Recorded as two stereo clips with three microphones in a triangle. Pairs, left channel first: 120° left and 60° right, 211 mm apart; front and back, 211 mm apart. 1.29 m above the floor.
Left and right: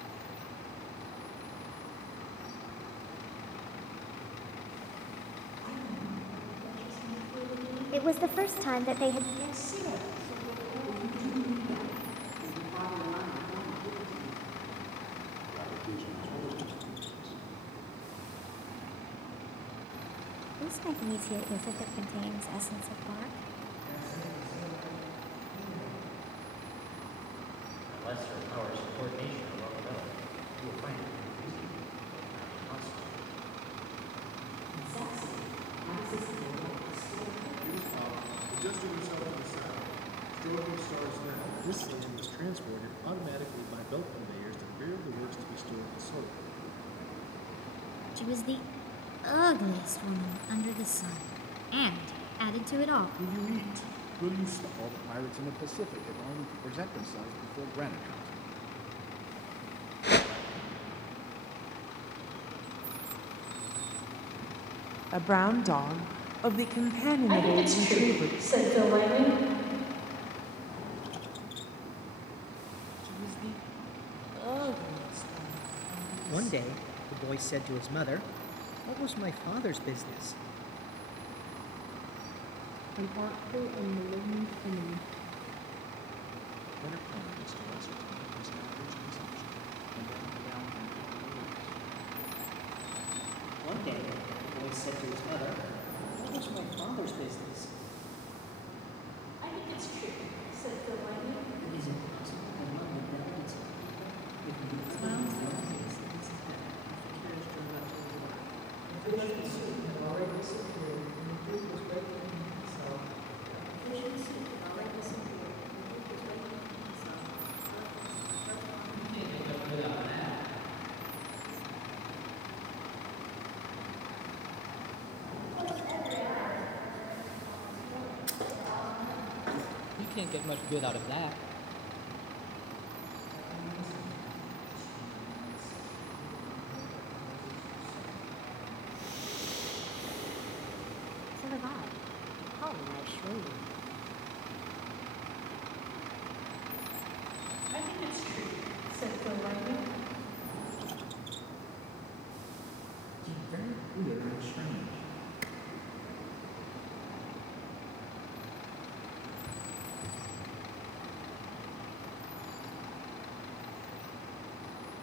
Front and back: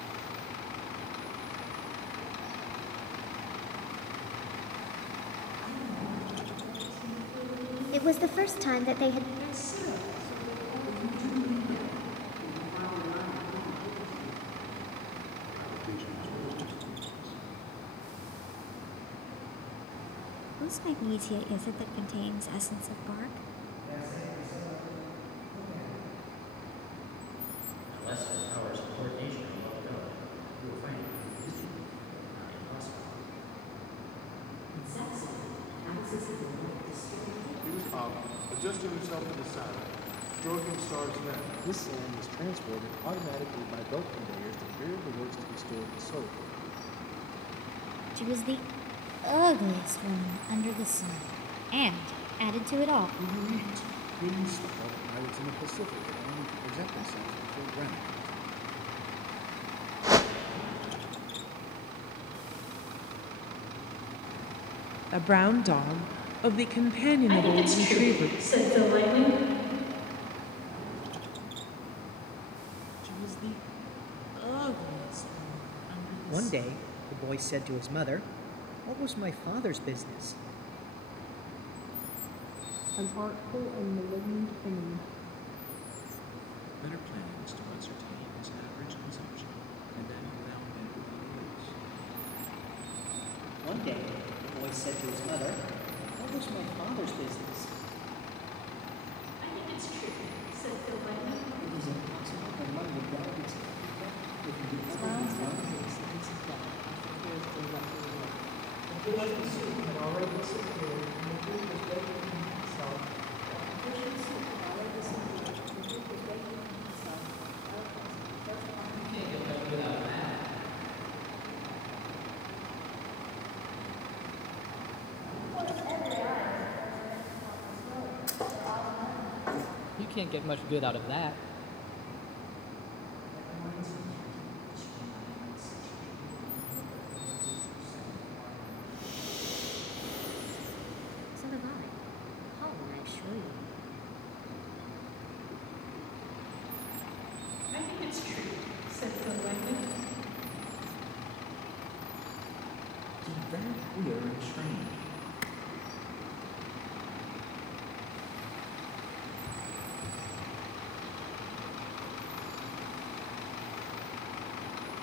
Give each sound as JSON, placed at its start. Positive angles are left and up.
{"t": 5.6, "sound": "a woman speaking", "azimuth_deg": 180, "distance_m": 6.0}
{"t": 7.9, "sound": "a woman speaking", "azimuth_deg": 40, "distance_m": 0.8}
{"t": 9.4, "sound": "a woman speaking", "azimuth_deg": 0, "distance_m": 3.0}
{"t": 10.8, "sound": "a woman speaking", "azimuth_deg": 10, "distance_m": 3.5}
{"t": 15.5, "sound": "a man speaking", "azimuth_deg": -175, "distance_m": 2.5}
{"t": 20.6, "sound": "a woman speaking", "azimuth_deg": 20, "distance_m": 0.5}
{"t": 23.8, "sound": "a man speaking", "azimuth_deg": 120, "distance_m": 6.5}
{"t": 27.9, "sound": "a man speaking", "azimuth_deg": -155, "distance_m": 5.5}
{"t": 34.7, "sound": "a woman speaking", "azimuth_deg": 0, "distance_m": 4.5}
{"t": 37.6, "sound": "a man speaking", "azimuth_deg": -85, "distance_m": 3.5}
{"t": 41.6, "sound": "a man speaking", "azimuth_deg": -70, "distance_m": 1.4}
{"t": 48.2, "sound": "a woman speaking", "azimuth_deg": 125, "distance_m": 0.6}
{"t": 53.2, "sound": "a woman speaking", "azimuth_deg": -140, "distance_m": 1.8}
{"t": 54.8, "sound": "a man speaking", "azimuth_deg": -145, "distance_m": 0.9}
{"t": 60.0, "sound": "a whoosh", "azimuth_deg": 110, "distance_m": 0.7}
{"t": 65.1, "sound": "a woman speaking", "azimuth_deg": 45, "distance_m": 0.7}
{"t": 67.3, "sound": "a woman speaking", "azimuth_deg": 15, "distance_m": 5.5}
{"t": 73.0, "sound": "a woman speaking", "azimuth_deg": 10, "distance_m": 1.4}
{"t": 76.3, "sound": "a man speaking", "azimuth_deg": 145, "distance_m": 0.6}
{"t": 83.0, "sound": "a woman speaking", "azimuth_deg": -105, "distance_m": 0.9}
{"t": 86.7, "sound": "a man speaking", "azimuth_deg": 10, "distance_m": 1.5}
{"t": 93.6, "sound": "a man speaking", "azimuth_deg": 60, "distance_m": 3.0}
{"t": 99.4, "sound": "a woman speaking", "azimuth_deg": 10, "distance_m": 5.5}
{"t": 101.6, "sound": "a man speaking", "azimuth_deg": 110, "distance_m": 3.0}
{"t": 104.9, "sound": "a woman speaking", "azimuth_deg": -75, "distance_m": 3.0}
{"t": 108.9, "sound": "a woman speaking", "azimuth_deg": -85, "distance_m": 5.0}
{"t": 113.7, "sound": "a woman speaking", "azimuth_deg": 125, "distance_m": 3.5}
{"t": 118.9, "sound": "a man speaking", "azimuth_deg": 140, "distance_m": 8.5}
{"t": 125.3, "sound": "a woman speaking", "azimuth_deg": -100, "distance_m": 7.5}
{"t": 128.3, "sound": "a thud", "azimuth_deg": -75, "distance_m": 1.4}
{"t": 130.0, "sound": "a man speaking", "azimuth_deg": 60, "distance_m": 0.7}
{"t": 133.3, "sound": "a man speaking", "azimuth_deg": 95, "distance_m": 9.0}
{"t": 138.9, "sound": "breathing", "azimuth_deg": 85, "distance_m": 7.5}
{"t": 141.4, "sound": "a woman speaking", "azimuth_deg": -145, "distance_m": 1.0}
{"t": 147.7, "sound": "a woman speaking", "azimuth_deg": -140, "distance_m": 5.5}
{"t": 153.2, "sound": "a man speaking", "azimuth_deg": -90, "distance_m": 2.0}
{"t": 155.4, "sound": "a clap", "azimuth_deg": -15, "distance_m": 1.0}
{"t": 159.5, "sound": "footsteps", "azimuth_deg": -20, "distance_m": 4.0}